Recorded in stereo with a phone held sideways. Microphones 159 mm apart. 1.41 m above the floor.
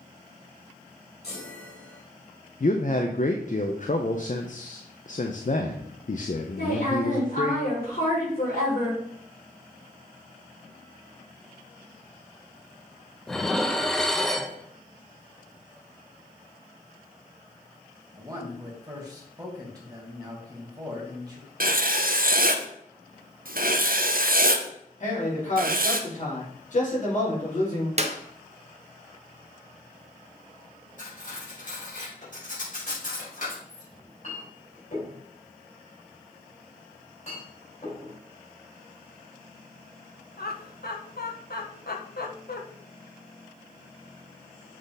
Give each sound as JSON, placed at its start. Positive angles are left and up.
{"t": 1.2, "sound": "a chime", "side_deg": 90, "distance_m": 3.5}
{"t": 2.6, "sound": "a man speaking", "side_deg": 55, "distance_m": 0.7}
{"t": 6.6, "sound": "a woman speaking", "side_deg": 75, "distance_m": 4.0}
{"t": 13.3, "sound": "dishes clattering", "side_deg": 5, "distance_m": 0.5}
{"t": 18.1, "sound": "a man speaking", "side_deg": -25, "distance_m": 2.0}
{"t": 21.6, "sound": "writing", "side_deg": -65, "distance_m": 0.6}
{"t": 25.0, "sound": "a man speaking", "side_deg": 50, "distance_m": 3.0}
{"t": 28.0, "sound": "a clap", "side_deg": -45, "distance_m": 0.7}
{"t": 31.0, "sound": "cutlery clinking", "side_deg": 55, "distance_m": 4.5}
{"t": 33.9, "sound": "a clink", "side_deg": 50, "distance_m": 4.0}
{"t": 40.4, "sound": "laughter", "side_deg": 80, "distance_m": 1.2}